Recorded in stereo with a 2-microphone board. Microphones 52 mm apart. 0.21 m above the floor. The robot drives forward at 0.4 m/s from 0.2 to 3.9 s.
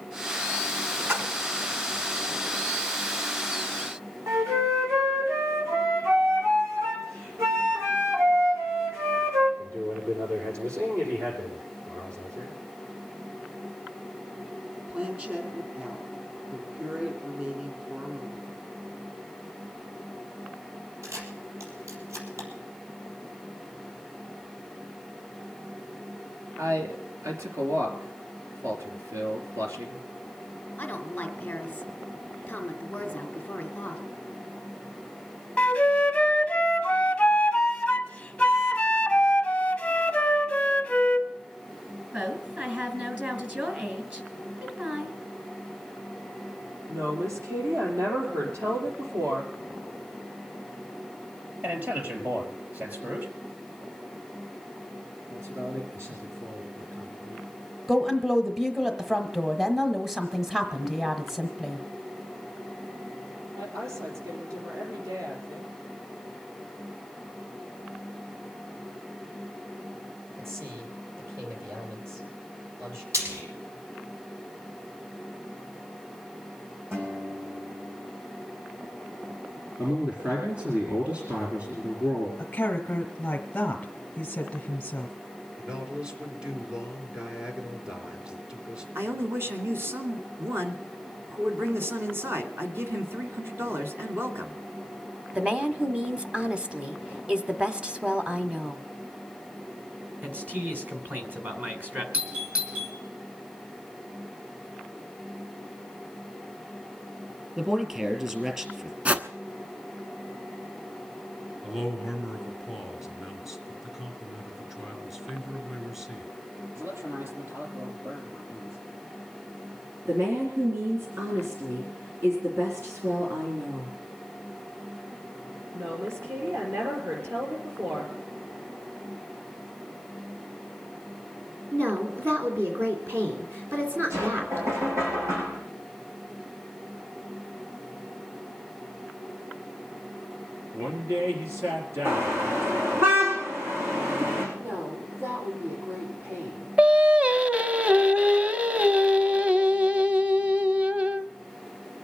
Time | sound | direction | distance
1.1 | a splash | 50° right (ahead or behind) | 2.5 m
4.3 | a flute | 70° right (ahead or behind) | 4 m
9.6 | a man speaking | 70° right (ahead or behind) | 7.5 m
14.9 | a woman speaking | 30° right (ahead or behind) | 5.5 m
21.0 | a camera shutter | 70° right (ahead or behind) | 3.5 m
26.6 | a man speaking | 70° right (ahead or behind) | 3 m
30.8 | a woman speaking | 25° left (ahead or behind) | 2 m
35.6 | a flute | 20° left (ahead or behind) | 1.2 m
42.1 | a woman speaking | 30° right (ahead or behind) | 3 m
46.9 | a woman speaking | 75° right (ahead or behind) | 5.5 m
51.6 | a man speaking | 35° right (ahead or behind) | 4.5 m
55.3 | a man speaking | 60° right (ahead or behind) | 3 m
57.9 | a woman speaking | 5° right (ahead or behind) | 1.0 m
63.5 | a woman speaking | 70° right (ahead or behind) | 4.5 m
70.4 | a man speaking | 55° right (ahead or behind) | 6.5 m
73.1 | frying | 80° right | 6 m
76.9 | a guitar | 45° right (ahead or behind) | 4.5 m
79.8 | a man speaking | 30° right (ahead or behind) | 4.5 m
82.4 | a woman speaking | 20° left (ahead or behind) | 1.3 m
85.6 | a man speaking | 20° right (ahead or behind) | 3.5 m
89.0 | a man speaking | 55° right (ahead or behind) | 2 m
95.3 | a woman speaking | 20° right (ahead or behind) | 1.0 m
100.2 | a man speaking | 40° right (ahead or behind) | 2.5 m
102.1 | a doorbell | 25° right (ahead or behind) | 3.5 m
107.6 | a man speaking | 10° right (ahead or behind) | 2 m
109.0 | a whoosh | 30° right (ahead or behind) | 1.0 m
111.6 | a man speaking | 10° right (ahead or behind) | 3 m
116.7 | a man speaking | 55° right (ahead or behind) | 7.5 m
120.0 | a woman speaking | 55° right (ahead or behind) | 3 m
125.7 | a woman speaking | 60° right (ahead or behind) | 4.5 m
131.7 | a woman speaking | 50° right (ahead or behind) | 2.5 m
134.1 | knocking | 65° right (ahead or behind) | 8 m
140.7 | a man speaking | 65° right (ahead or behind) | 4 m
142.1 | a car horn | 55° right (ahead or behind) | 7.5 m
144.6 | a woman speaking | 55° right (ahead or behind) | 9.5 m
146.8 | singing | 25° right (ahead or behind) | 0.6 m